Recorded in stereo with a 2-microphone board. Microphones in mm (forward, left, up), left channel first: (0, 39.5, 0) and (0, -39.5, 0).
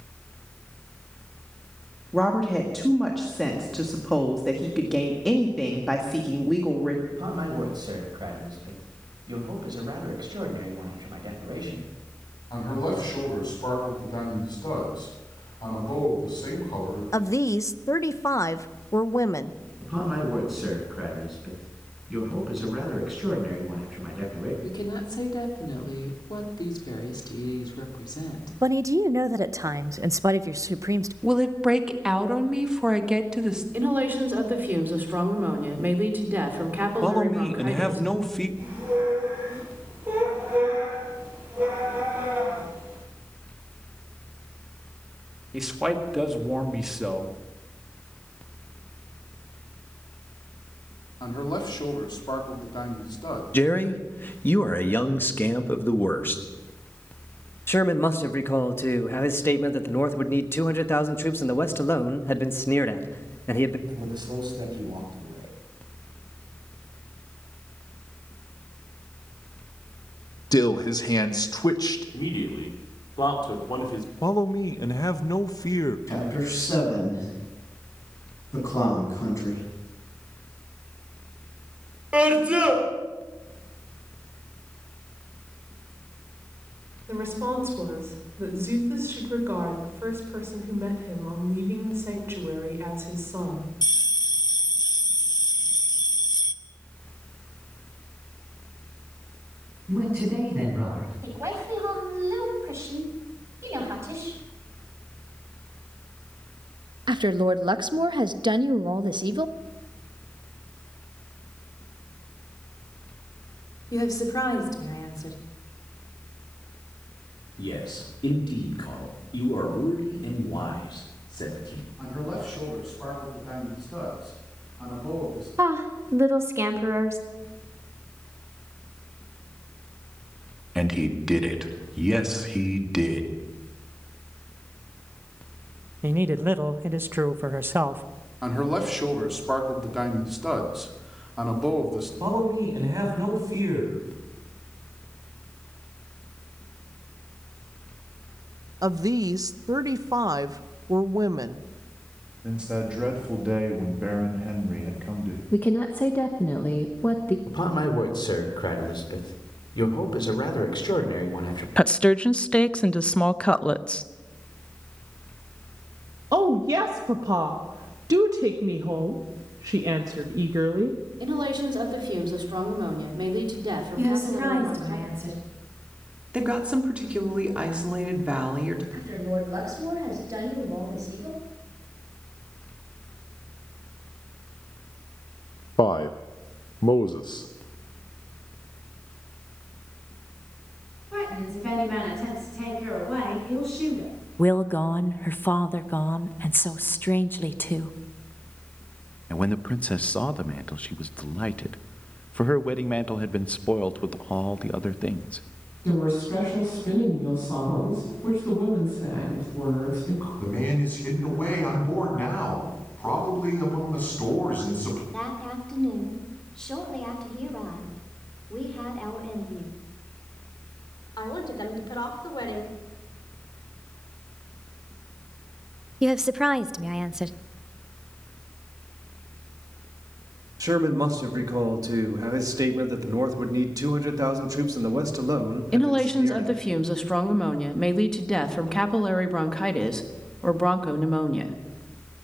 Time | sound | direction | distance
2.1 | a woman speaking | centre (ahead or behind) | 1.8 m
7.1 | a man speaking | 65° right (ahead or behind) | 6 m
12.5 | a man speaking | 65° left (ahead or behind) | 7.5 m
17.1 | a woman speaking | 40° left (ahead or behind) | 0.6 m
19.8 | a man speaking | 5° right (ahead or behind) | 10 m
24.6 | a woman speaking | 70° left (ahead or behind) | 3 m
28.6 | a woman speaking | 45° right (ahead or behind) | 0.6 m
31.2 | a woman speaking | 10° right (ahead or behind) | 1.6 m
33.7 | a woman speaking | 25° right (ahead or behind) | 3 m
37.0 | a man speaking | 5° left (ahead or behind) | 1.4 m
38.6 | a squeak | 25° right (ahead or behind) | 8 m
45.5 | a man speaking | 5° right (ahead or behind) | 2 m
51.2 | a man speaking | 75° left (ahead or behind) | 3 m
53.5 | a man speaking | 25° left (ahead or behind) | 1.4 m
57.7 | a man speaking | 30° left (ahead or behind) | 1.1 m
63.9 | a man speaking | 75° right (ahead or behind) | 5 m
70.5 | a man speaking | 60° left (ahead or behind) | 1.2 m
72.1 | a man speaking | 70° left (ahead or behind) | 2.5 m
74.2 | a man speaking | 55° left (ahead or behind) | 0.8 m
76.1 | a man speaking | 45° left (ahead or behind) | 7 m
82.1 | a scream | 15° right (ahead or behind) | 3 m
87.1 | a woman speaking | 35° right (ahead or behind) | 4.5 m
93.8 | a bell | 60° left (ahead or behind) | 0.6 m
99.9 | a man speaking | 25° right (ahead or behind) | 8 m
101.2 | a woman speaking | 35° right (ahead or behind) | 6.5 m
107.1 | a woman speaking | 80° right | 0.9 m
113.9 | a woman speaking | 55° left (ahead or behind) | 3 m
117.6 | a man speaking | 80° left | 2.5 m
122.0 | a man speaking | 5° right (ahead or behind) | 9 m
125.6 | a woman speaking | 35° right (ahead or behind) | 1.7 m
130.8 | a man speaking | 5° right (ahead or behind) | 2.5 m
136.0 | a man speaking | 30° right (ahead or behind) | 0.7 m
138.4 | a man speaking | 5° right (ahead or behind) | 2.5 m
142.2 | a man speaking | 50° right (ahead or behind) | 6.5 m
148.8 | a woman speaking | 50° right (ahead or behind) | 0.6 m
152.4 | a man speaking | 15° right (ahead or behind) | 2 m
155.5 | a woman speaking | 25° left (ahead or behind) | 1.2 m
157.5 | a man speaking | 80° left | 3 m
161.8 | a woman speaking | 15° left (ahead or behind) | 0.5 m
166.3 | a woman speaking | 50° right (ahead or behind) | 1.0 m
171.2 | a woman speaking | 80° right | 3 m
174.0 | a woman speaking | 30° right (ahead or behind) | 7 m
176.3 | a woman speaking | 15° right (ahead or behind) | 2 m
178.9 | a woman speaking | 40° right (ahead or behind) | 6.5 m
185.8 | a man speaking | 75° left (ahead or behind) | 0.5 m
191.1 | a woman speaking | 5° left (ahead or behind) | 8.5 m
194.4 | a woman speaking | 25° left (ahead or behind) | 0.8 m
199.3 | a man speaking | 20° left (ahead or behind) | 0.7 m
205.8 | a woman speaking | 30° left (ahead or behind) | 8 m
210.4 | a man speaking | 20° left (ahead or behind) | 7.5 m
215.1 | a woman speaking | 10° left (ahead or behind) | 3 m
221.2 | a woman speaking | 65° left (ahead or behind) | 3 m
226.0 | a woman speaking | 5° right (ahead or behind) | 0.6 m
230.6 | a man speaking | 50° right (ahead or behind) | 1.9 m
235.7 | a woman speaking | 10° left (ahead or behind) | 1.4 m